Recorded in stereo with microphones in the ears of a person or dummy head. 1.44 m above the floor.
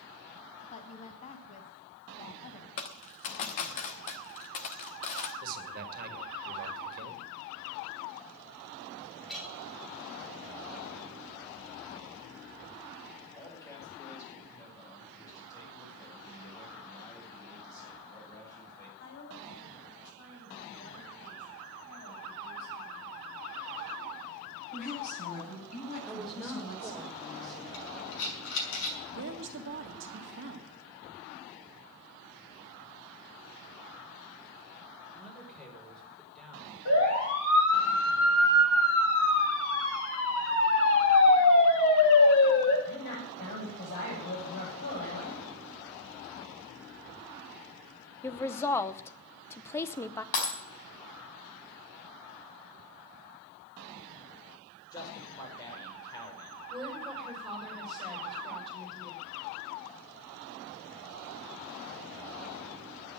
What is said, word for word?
But you went back with that other. Listen to that tiger you're about to kill. Perhaps, however, you might know it's not possible. Where was the body to be found? Another cable was put down. I've not found the desirable North Pole, have I? You've resolved to place me back. Justin Clark Avenue, Calvin. Word of what her father had said was brought to your ear.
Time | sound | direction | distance
0.6 | a woman speaking | 40° left (ahead or behind) | 2 m
2.8 | a dropped coin | 40° left (ahead or behind) | 1.2 m
5.4 | a man speaking | 50° right (ahead or behind) | 2.5 m
9.3 | a clink | centre (ahead or behind) | 3 m
13.3 | a man speaking | 20° left (ahead or behind) | 7 m
19.0 | a woman speaking | 60° left (ahead or behind) | 8 m
24.7 | a woman speaking | 40° left (ahead or behind) | 9 m
26.0 | a woman speaking | centre (ahead or behind) | 5.5 m
27.7 | breathing | 75° left (ahead or behind) | 6 m
29.1 | a woman speaking | 60° right (ahead or behind) | 2 m
35.1 | a man speaking | 5° left (ahead or behind) | 6.5 m
36.9 | a siren | 85° left | 7 m
42.9 | a woman speaking | 60° left (ahead or behind) | 8 m
48.2 | a woman speaking | 15° left (ahead or behind) | 0.8 m
50.3 | breaking glass | 40° left (ahead or behind) | 4.5 m
54.9 | a man speaking | 20° left (ahead or behind) | 5 m
56.7 | a woman speaking | centre (ahead or behind) | 7 m